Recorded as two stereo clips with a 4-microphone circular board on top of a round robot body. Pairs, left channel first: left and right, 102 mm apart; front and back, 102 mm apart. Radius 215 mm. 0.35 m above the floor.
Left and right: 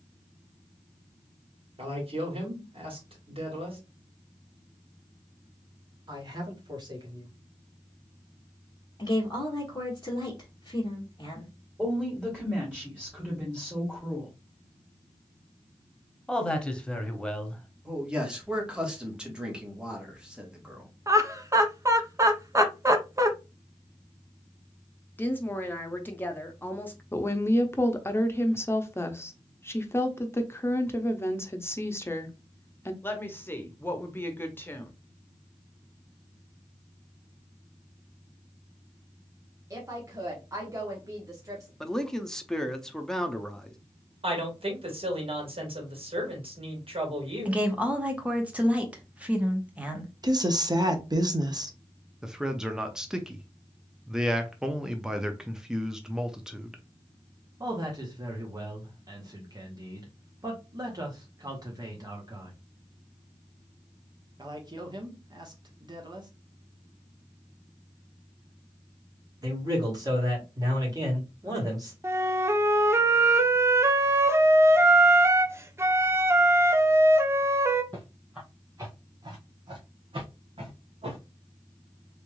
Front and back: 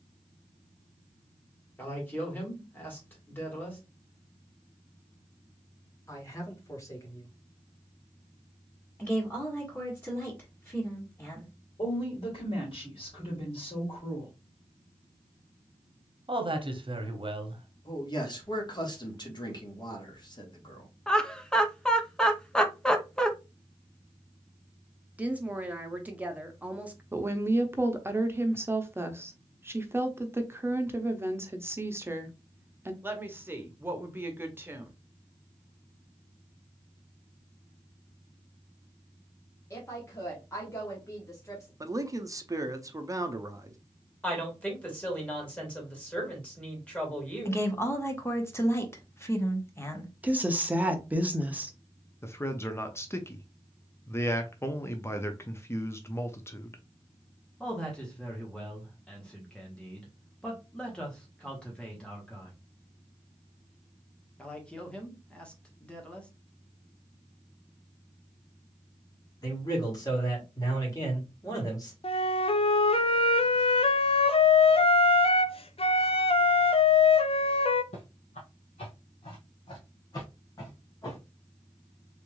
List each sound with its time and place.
1.8 s a man speaking: 70° right, 2.5 m
6.1 s a man speaking: 55° right, 2.0 m
9.0 s a woman speaking: 65° left, 1.6 m
11.8 s a woman speaking: 15° right, 2.5 m
16.3 s a man speaking: 170° left, 1.1 m
17.9 s a man speaking: 10° right, 1.6 m
21.1 s laughter: 75° right, 1.0 m
25.2 s a woman speaking: 130° left, 0.9 m
27.1 s a woman speaking: 135° left, 0.9 m
33.0 s a woman speaking: 135° left, 1.2 m
39.7 s a woman speaking: 50° right, 1.3 m
41.8 s a man speaking: 170° left, 0.8 m
44.2 s a woman speaking: 75° right, 2.5 m
47.5 s a woman speaking: 30° right, 1.3 m
50.2 s a woman speaking: 110° right, 1.0 m
52.2 s a man speaking: 15° right, 0.8 m
57.6 s a man speaking: 75° right, 1.4 m
64.4 s a man speaking: 75° right, 1.4 m
69.4 s a man speaking: 45° right, 2.5 m
72.0 s a flute: 25° right, 0.5 m
77.9 s footsteps: 15° left, 0.6 m; by 81.2 s 60° right, 1.8 m